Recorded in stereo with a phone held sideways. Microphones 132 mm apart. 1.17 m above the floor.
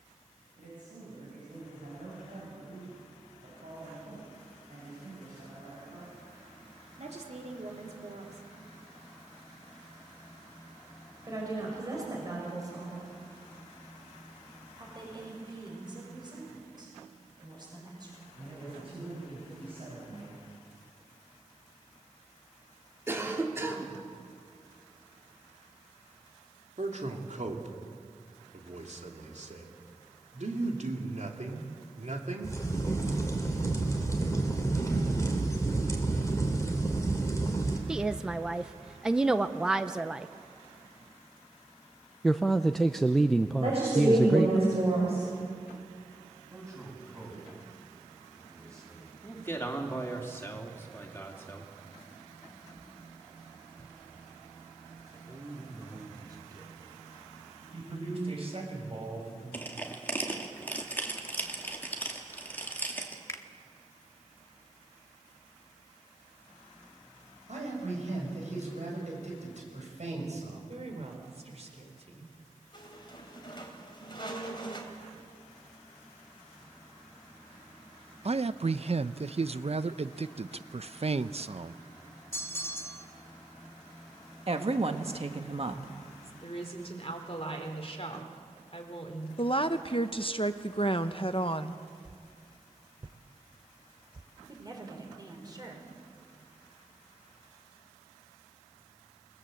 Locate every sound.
0.6 s a man speaking: 70° right (ahead or behind), 7.5 m; by 6.2 s 85° right, 9.5 m
7.0 s a woman speaking: 60° right (ahead or behind), 3.5 m
11.3 s a woman speaking: 30° right (ahead or behind), 5 m
14.8 s a woman speaking: 35° right (ahead or behind), 6.5 m
18.4 s a man speaking: 45° right (ahead or behind), 7 m
23.1 s a cough: 20° right (ahead or behind), 3 m
26.8 s a man speaking: 60° right (ahead or behind), 3 m
32.4 s a crack: 25° left (ahead or behind), 3.5 m
37.9 s a woman speaking: 5° right (ahead or behind), 0.7 m
42.2 s a man speaking: 5° left (ahead or behind), 0.6 m
43.6 s a woman speaking: 45° right (ahead or behind), 6.5 m
46.5 s a man speaking: 20° right (ahead or behind), 8 m
49.2 s a man speaking: 20° left (ahead or behind), 3 m
52.8 s a whoosh: 50° right (ahead or behind), 5 m
55.1 s a man speaking: 30° right (ahead or behind), 4 m
57.7 s a man speaking: 45° right (ahead or behind), 6 m
59.5 s crushing: 15° left (ahead or behind), 2.5 m
63.3 s a finger snap: 20° left (ahead or behind), 1.5 m
67.5 s a man speaking: 60° right (ahead or behind), 7 m
70.7 s a woman speaking: 55° right (ahead or behind), 3.5 m
72.7 s a squeak: 35° left (ahead or behind), 3 m
78.2 s a man speaking: 50° right (ahead or behind), 0.7 m
82.3 s a bell: 20° left (ahead or behind), 1.4 m
84.5 s a woman speaking: 50° right (ahead or behind), 1.6 m
86.4 s a woman speaking: 45° left (ahead or behind), 3 m
89.4 s a woman speaking: 40° left (ahead or behind), 1.0 m
92.0 s a whoosh: 35° right (ahead or behind), 1.0 m
94.5 s a woman speaking: 30° right (ahead or behind), 5 m